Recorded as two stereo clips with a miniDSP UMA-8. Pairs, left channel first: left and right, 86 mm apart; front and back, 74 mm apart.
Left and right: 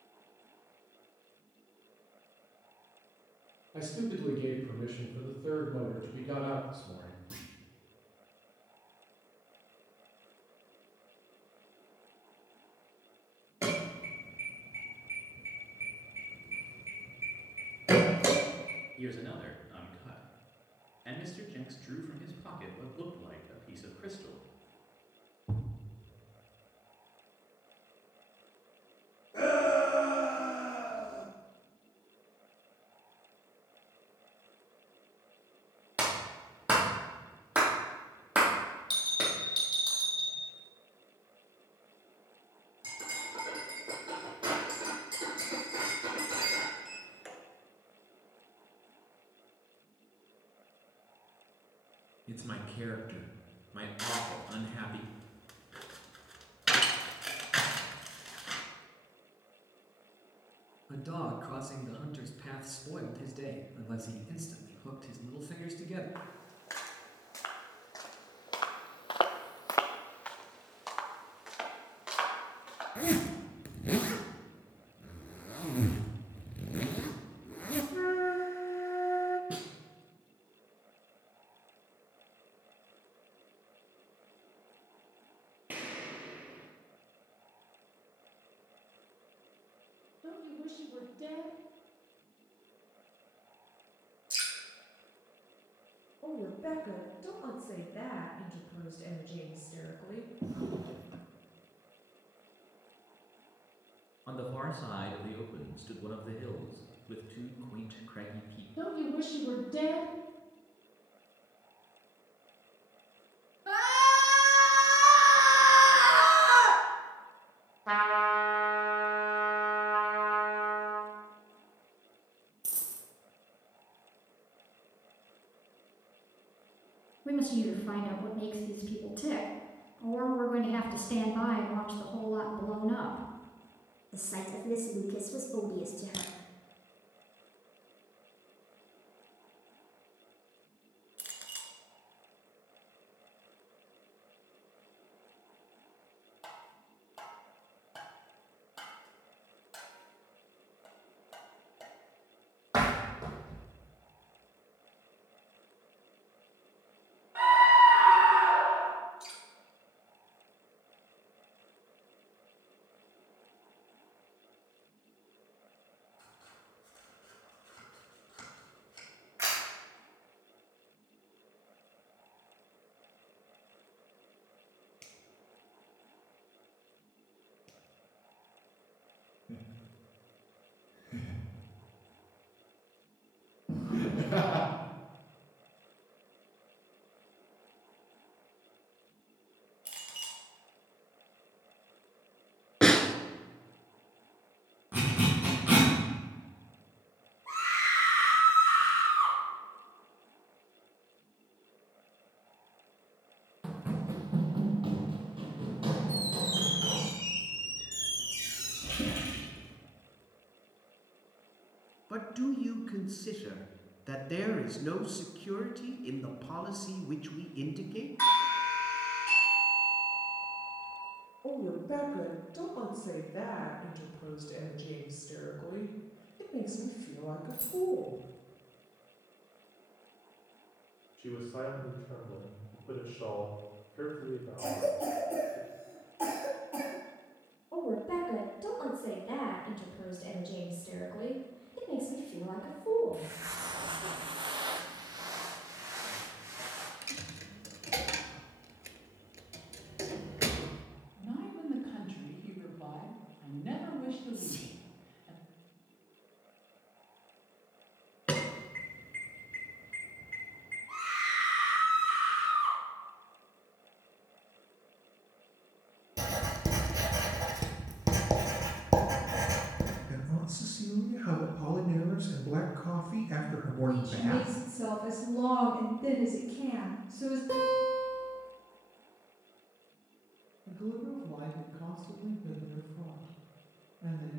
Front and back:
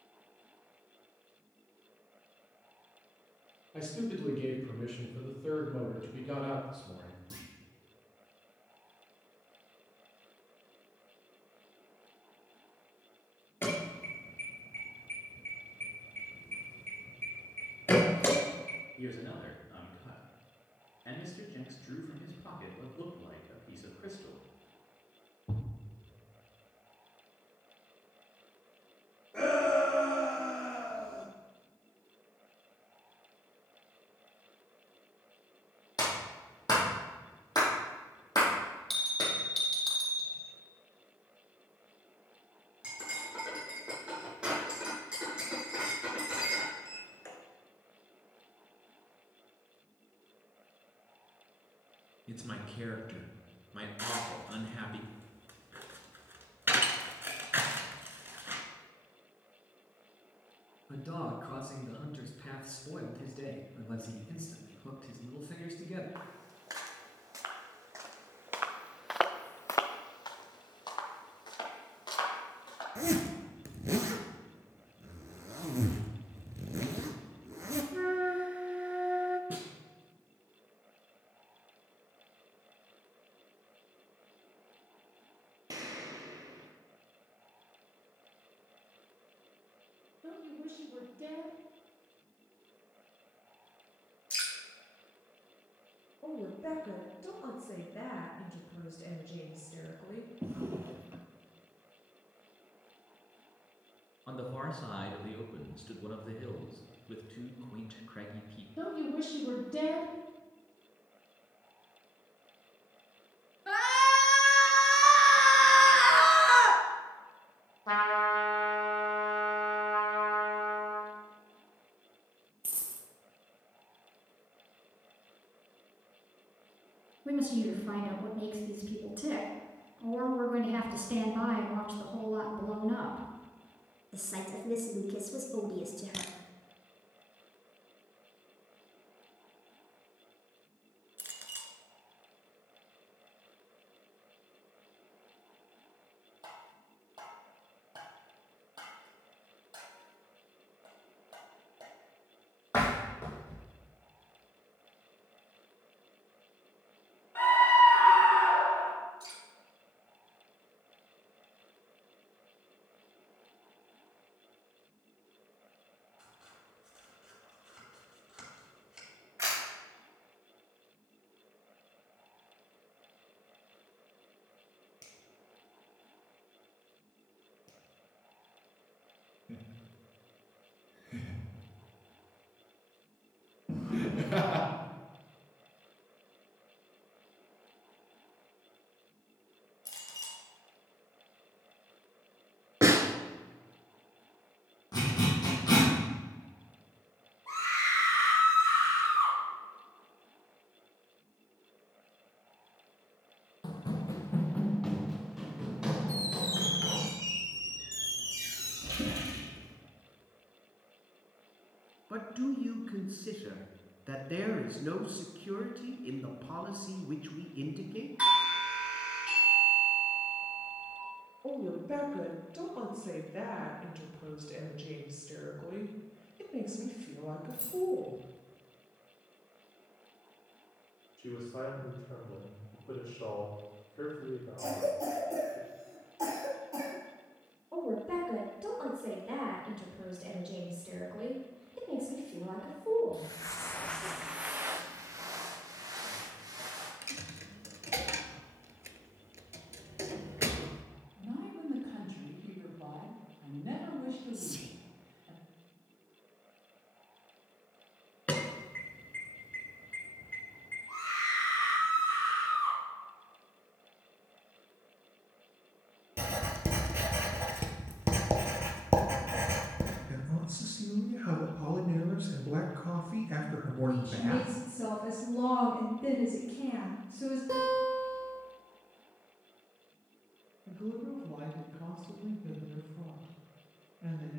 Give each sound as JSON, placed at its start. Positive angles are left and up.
{"t": 3.7, "sound": "a man speaking", "azimuth_deg": -75, "distance_m": 3.5}
{"t": 7.3, "sound": "a clunk", "azimuth_deg": -165, "distance_m": 2.5}
{"t": 13.6, "sound": "an alarm", "azimuth_deg": -50, "distance_m": 2.5}
{"t": 19.0, "sound": "a man speaking", "azimuth_deg": -5, "distance_m": 2.0}
{"t": 25.5, "sound": "a thud", "azimuth_deg": 0, "distance_m": 1.4}
{"t": 29.3, "sound": "a shout", "azimuth_deg": 75, "distance_m": 3.5}
{"t": 36.0, "sound": "a clap", "azimuth_deg": -20, "distance_m": 3.5}
{"t": 38.9, "sound": "a bell", "azimuth_deg": 85, "distance_m": 3.0}
{"t": 42.8, "sound": "cutlery clinking", "azimuth_deg": -105, "distance_m": 3.0}
{"t": 46.8, "sound": "a sliding door", "azimuth_deg": -5, "distance_m": 1.2}
{"t": 52.3, "sound": "a man speaking", "azimuth_deg": -110, "distance_m": 1.4}
{"t": 54.0, "sound": "dishes clattering", "azimuth_deg": -175, "distance_m": 0.9}
{"t": 60.9, "sound": "a man speaking", "azimuth_deg": -5, "distance_m": 1.4}
{"t": 66.2, "sound": "footsteps", "azimuth_deg": 145, "distance_m": 2.5}
{"t": 73.0, "sound": "a zipper", "azimuth_deg": 155, "distance_m": 0.8}
{"t": 77.9, "sound": "a flute", "azimuth_deg": 120, "distance_m": 0.5}
{"t": 79.5, "sound": "a snare drum", "azimuth_deg": -150, "distance_m": 1.5}
{"t": 85.7, "sound": "an explosion", "azimuth_deg": -160, "distance_m": 1.2}
{"t": 90.2, "sound": "a woman speaking", "azimuth_deg": -125, "distance_m": 3.0}
{"t": 94.3, "sound": "dripping", "azimuth_deg": -70, "distance_m": 2.5}
{"t": 96.2, "sound": "a woman speaking", "azimuth_deg": 35, "distance_m": 1.9}
{"t": 100.4, "sound": "a drawer", "azimuth_deg": -125, "distance_m": 0.7}
{"t": 104.3, "sound": "a man speaking", "azimuth_deg": 60, "distance_m": 1.3}
{"t": 108.8, "sound": "a woman speaking", "azimuth_deg": 65, "distance_m": 3.5}
{"t": 113.7, "sound": "a shout", "azimuth_deg": -80, "distance_m": 1.6}
{"t": 117.9, "sound": "a trumpet", "azimuth_deg": -10, "distance_m": 2.5}
{"t": 122.6, "sound": "a dropped coin", "azimuth_deg": -120, "distance_m": 1.2}
{"t": 127.2, "sound": "a woman speaking", "azimuth_deg": 140, "distance_m": 1.8}
{"t": 134.1, "sound": "a woman speaking", "azimuth_deg": 90, "distance_m": 1.2}
{"t": 136.1, "sound": "a camera shutter", "azimuth_deg": 80, "distance_m": 0.5}
{"t": 141.2, "sound": "a clink", "azimuth_deg": -145, "distance_m": 0.8}
{"t": 146.4, "sound": "tapping", "azimuth_deg": 180, "distance_m": 2.0}
{"t": 152.7, "sound": "a door slam", "azimuth_deg": -55, "distance_m": 3.0}
{"t": 157.3, "sound": "a scream", "azimuth_deg": -40, "distance_m": 1.8}
{"t": 159.2, "sound": "dripping", "azimuth_deg": -175, "distance_m": 3.0}
{"t": 166.2, "sound": "scissors", "azimuth_deg": 100, "distance_m": 3.0}
{"t": 169.4, "sound": "a camera shutter", "azimuth_deg": -135, "distance_m": 3.0}
{"t": 175.0, "sound": "a finger snap", "azimuth_deg": 10, "distance_m": 1.7}
{"t": 179.5, "sound": "laughter", "azimuth_deg": 90, "distance_m": 1.7}
{"t": 183.7, "sound": "a drawer", "azimuth_deg": 80, "distance_m": 1.7}
{"t": 189.8, "sound": "a clink", "azimuth_deg": -15, "distance_m": 1.4}
{"t": 192.8, "sound": "a snare drum", "azimuth_deg": 170, "distance_m": 0.5}
{"t": 194.9, "sound": "a zipper", "azimuth_deg": -25, "distance_m": 3.0}
{"t": 197.5, "sound": "a scream", "azimuth_deg": 35, "distance_m": 4.0}
{"t": 203.6, "sound": "running footsteps", "azimuth_deg": -5, "distance_m": 0.7}
{"t": 206.1, "sound": "a squeak", "azimuth_deg": 150, "distance_m": 1.3}
{"t": 212.1, "sound": "a man speaking", "azimuth_deg": 165, "distance_m": 1.1}
{"t": 218.2, "sound": "a doorbell", "azimuth_deg": 120, "distance_m": 1.9}
{"t": 221.4, "sound": "a woman speaking", "azimuth_deg": 105, "distance_m": 2.0}
{"t": 227.5, "sound": "keys jangling", "azimuth_deg": -110, "distance_m": 1.8}
{"t": 231.2, "sound": "a man speaking", "azimuth_deg": 25, "distance_m": 4.0}
{"t": 234.6, "sound": "a cough", "azimuth_deg": -150, "distance_m": 3.0}
{"t": 237.7, "sound": "a woman speaking", "azimuth_deg": 105, "distance_m": 3.5}
{"t": 243.1, "sound": "footsteps", "azimuth_deg": -25, "distance_m": 0.7}
{"t": 247.0, "sound": "a dropped coin", "azimuth_deg": -135, "distance_m": 0.5}
{"t": 251.2, "sound": "a woman speaking", "azimuth_deg": -165, "distance_m": 3.5}
{"t": 254.3, "sound": "whispering", "azimuth_deg": 110, "distance_m": 1.1}
{"t": 258.3, "sound": "an alarm", "azimuth_deg": 40, "distance_m": 1.0}
{"t": 260.9, "sound": "a scream", "azimuth_deg": -10, "distance_m": 3.5}
{"t": 266.2, "sound": "writing", "azimuth_deg": -130, "distance_m": 1.0}
{"t": 270.1, "sound": "a man speaking", "azimuth_deg": -135, "distance_m": 1.4}
{"t": 273.9, "sound": "a woman speaking", "azimuth_deg": -55, "distance_m": 2.0}
{"t": 277.5, "sound": "a guitar", "azimuth_deg": -145, "distance_m": 3.0}
{"t": 280.7, "sound": "a woman speaking", "azimuth_deg": -105, "distance_m": 2.0}